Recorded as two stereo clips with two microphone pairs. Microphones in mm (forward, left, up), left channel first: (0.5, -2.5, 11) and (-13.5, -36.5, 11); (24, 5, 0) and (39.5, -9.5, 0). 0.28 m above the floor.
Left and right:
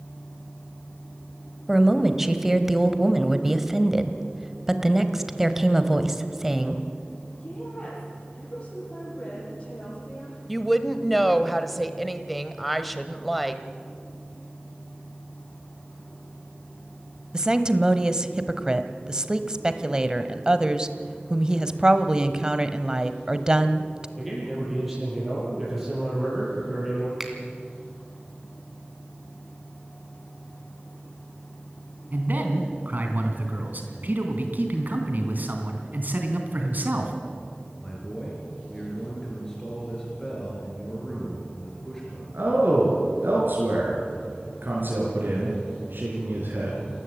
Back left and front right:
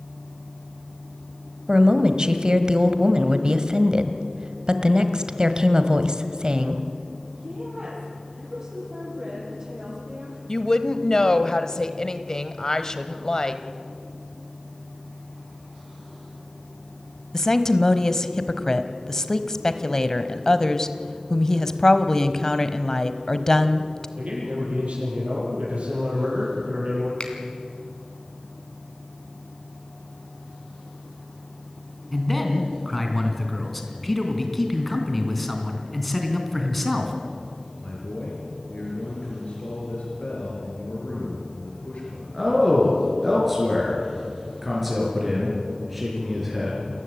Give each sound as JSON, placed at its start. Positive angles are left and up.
{"t": 1.7, "sound": "a woman speaking", "azimuth_deg": -40, "distance_m": 1.3}
{"t": 7.3, "sound": "a woman speaking", "azimuth_deg": 10, "distance_m": 10.0}
{"t": 10.5, "sound": "a woman speaking", "azimuth_deg": 155, "distance_m": 1.2}
{"t": 17.3, "sound": "a woman speaking", "azimuth_deg": -170, "distance_m": 1.2}
{"t": 24.2, "sound": "a man speaking", "azimuth_deg": -30, "distance_m": 9.0}
{"t": 27.2, "sound": "a finger snap", "azimuth_deg": 170, "distance_m": 2.5}
{"t": 32.1, "sound": "a man speaking", "azimuth_deg": -140, "distance_m": 3.0}
{"t": 37.8, "sound": "a man speaking", "azimuth_deg": 145, "distance_m": 5.0}
{"t": 42.3, "sound": "a man speaking", "azimuth_deg": -135, "distance_m": 5.0}